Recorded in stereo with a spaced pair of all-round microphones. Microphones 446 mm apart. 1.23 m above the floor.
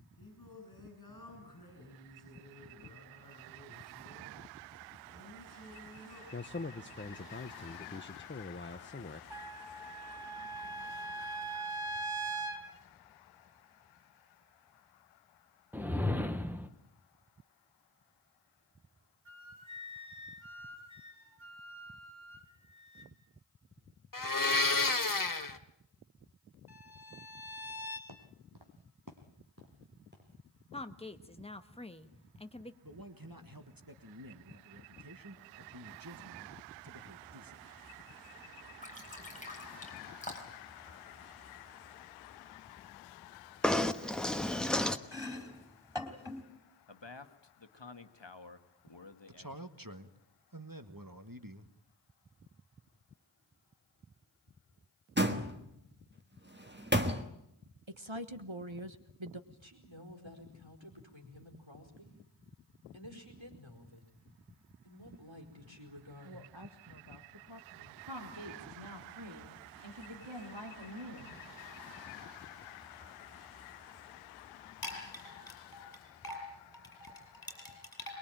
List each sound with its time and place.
0.2 s singing: 40° left (ahead or behind), 8 m
6.3 s a man speaking: 25° left (ahead or behind), 0.7 m
9.3 s a trumpet: 75° right (ahead or behind), 3 m
15.7 s a whoosh: 5° right (ahead or behind), 1.2 m
19.2 s a flute: 70° right (ahead or behind), 4 m
24.1 s a blender: 45° left (ahead or behind), 1.2 m
26.7 s a violin: 5° right (ahead or behind), 3 m
28.1 s footsteps: 65° right (ahead or behind), 3 m; by 30.6 s 15° right (ahead or behind), 4.5 m
30.7 s a woman speaking: 10° left (ahead or behind), 1.3 m
32.8 s a man speaking: 45° right (ahead or behind), 1.7 m
38.8 s dripping: 15° left (ahead or behind), 4.5 m
43.6 s knocking: centre (ahead or behind), 1.1 m
45.1 s chopping: 5° right (ahead or behind), 4 m
46.9 s a man speaking: 65° left (ahead or behind), 1.6 m
49.3 s a man speaking: 45° right (ahead or behind), 1.4 m
55.2 s a door slam: 20° right (ahead or behind), 1.4 m
57.9 s a woman speaking: 75° right (ahead or behind), 1.4 m
59.5 s a woman speaking: 70° right (ahead or behind), 5 m
66.2 s a woman speaking: 55° right (ahead or behind), 1.7 m
68.1 s a woman speaking: 65° right (ahead or behind), 3 m
74.8 s a chime: 45° left (ahead or behind), 6.5 m